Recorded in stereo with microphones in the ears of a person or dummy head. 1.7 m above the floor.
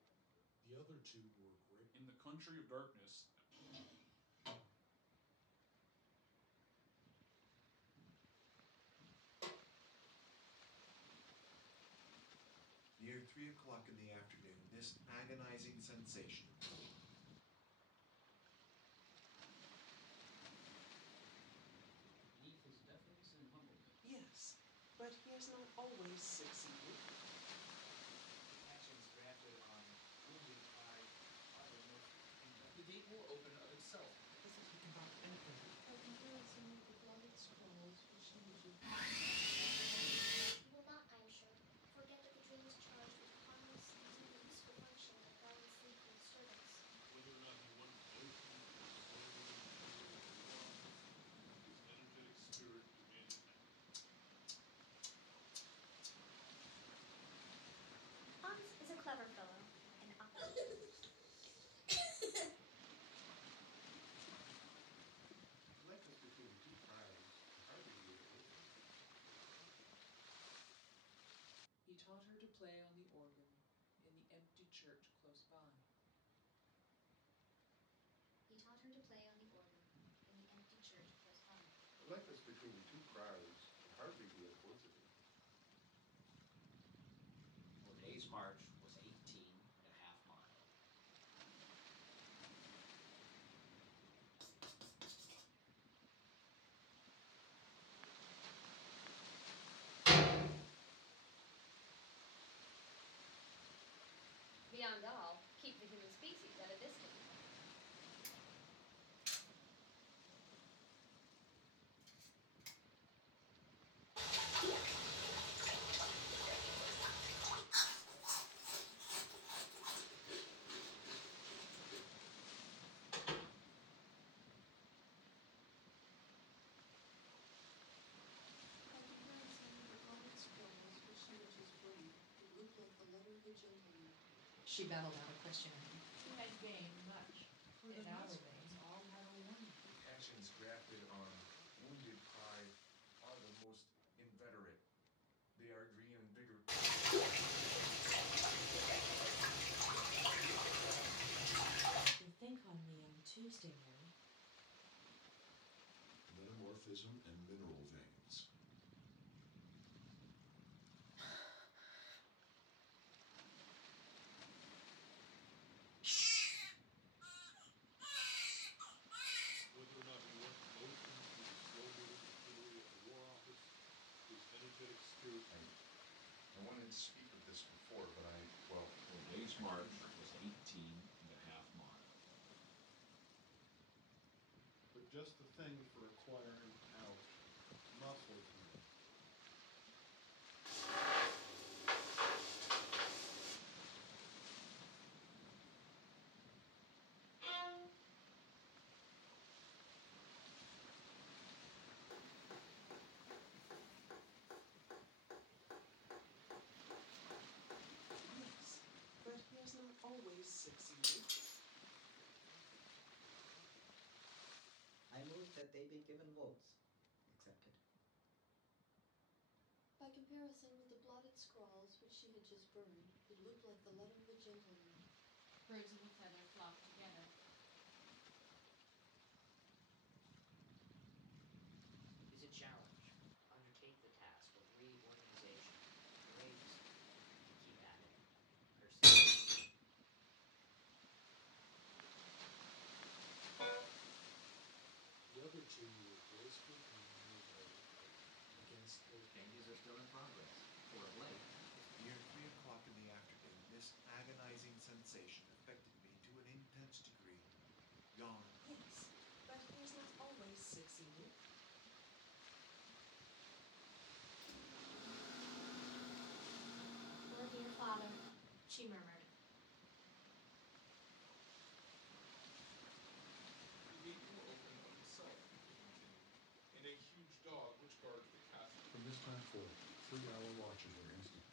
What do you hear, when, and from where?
0.6 s a man speaking: 20° right (ahead or behind), 1.0 m
1.9 s a man speaking: 15° right (ahead or behind), 0.6 m
3.5 s a drawer: centre (ahead or behind), 1.1 m
9.4 s a snare drum: 30° right (ahead or behind), 1.2 m
13.0 s a man speaking: 40° left (ahead or behind), 0.7 m
16.6 s an explosion: 20° left (ahead or behind), 0.8 m
22.3 s a man speaking: 20° right (ahead or behind), 0.7 m
24.0 s a woman speaking: 5° right (ahead or behind), 0.6 m
28.5 s a man speaking: 15° right (ahead or behind), 1.0 m
32.8 s a man speaking: 20° left (ahead or behind), 0.9 m
34.4 s a man speaking: 75° right (ahead or behind), 0.6 m
35.9 s a woman speaking: 70° right (ahead or behind), 1.2 m
38.8 s sawing: 35° right (ahead or behind), 1.9 m
40.6 s a woman speaking: 30° right (ahead or behind), 1.0 m
47.1 s a man speaking: 55° right (ahead or behind), 1.4 m
52.5 s ticking: 45° left (ahead or behind), 0.8 m
58.4 s a woman speaking: 5° left (ahead or behind), 0.7 m
60.3 s a cough: 30° right (ahead or behind), 1.0 m
65.8 s a man speaking: 65° right (ahead or behind), 1.2 m
71.9 s a woman speaking: 55° left (ahead or behind), 0.7 m
78.5 s a woman speaking: 65° right (ahead or behind), 1.3 m
82.0 s a man speaking: 20° right (ahead or behind), 1.2 m
87.8 s a man speaking: 15° left (ahead or behind), 1.4 m
94.4 s writing: 35° right (ahead or behind), 0.7 m
100.0 s a door slam: 30° right (ahead or behind), 1.2 m
104.7 s a woman speaking: 5° left (ahead or behind), 1.3 m
108.2 s a camera shutter: 40° right (ahead or behind), 1.1 m
114.2 s a bird: 30° right (ahead or behind), 0.9 m
117.7 s chewing: 10° left (ahead or behind), 0.8 m
123.1 s a door slam: 5° left (ahead or behind), 1.6 m
128.9 s a woman speaking: 50° left (ahead or behind), 1.0 m
134.7 s a woman speaking: 25° right (ahead or behind), 0.6 m
136.2 s a woman speaking: 20° right (ahead or behind), 0.9 m
137.8 s a woman speaking: centre (ahead or behind), 0.6 m
139.8 s a man speaking: 30° left (ahead or behind), 0.8 m
146.7 s a bird: 45° left (ahead or behind), 0.8 m
152.2 s a woman speaking: 30° right (ahead or behind), 0.7 m
156.3 s a man speaking: 60° left (ahead or behind), 1.0 m
161.2 s breathing: 35° right (ahead or behind), 1.2 m
166.0 s a baby crying: centre (ahead or behind), 1.7 m
169.7 s a man speaking: 25° right (ahead or behind), 0.5 m
175.5 s a man speaking: 10° right (ahead or behind), 1.1 m
179.1 s a man speaking: 55° right (ahead or behind), 1.4 m
184.9 s a man speaking: 10° left (ahead or behind), 0.6 m
190.7 s a crack: 5° left (ahead or behind), 1.0 m
197.4 s a violin: 10° left (ahead or behind), 1.6 m
202.1 s dripping: 55° left (ahead or behind), 0.9 m
208.3 s a woman speaking: 20° right (ahead or behind), 0.8 m
211.0 s breaking glass: 15° left (ahead or behind), 1.7 m
215.1 s a man speaking: 75° right (ahead or behind), 1.0 m
220.0 s a woman speaking: 20° left (ahead or behind), 0.8 m
225.7 s a woman speaking: 20° right (ahead or behind), 0.5 m
232.3 s a man speaking: 50° right (ahead or behind), 1.1 m
239.0 s breaking glass: 5° right (ahead or behind), 1.1 m
243.6 s a piano: 5° left (ahead or behind), 1.1 m
245.3 s a man speaking: 20° left (ahead or behind), 0.5 m
249.3 s a man speaking: 10° left (ahead or behind), 1.6 m
252.0 s a man speaking: 45° left (ahead or behind), 0.5 m
258.6 s a woman speaking: 20° right (ahead or behind), 1.2 m
264.4 s a microwave: 15° left (ahead or behind), 1.2 m
267.3 s a woman speaking: 50° left (ahead or behind), 1.1 m
273.9 s a man speaking: 35° right (ahead or behind), 1.1 m
278.9 s a man speaking: 35° left (ahead or behind), 0.6 m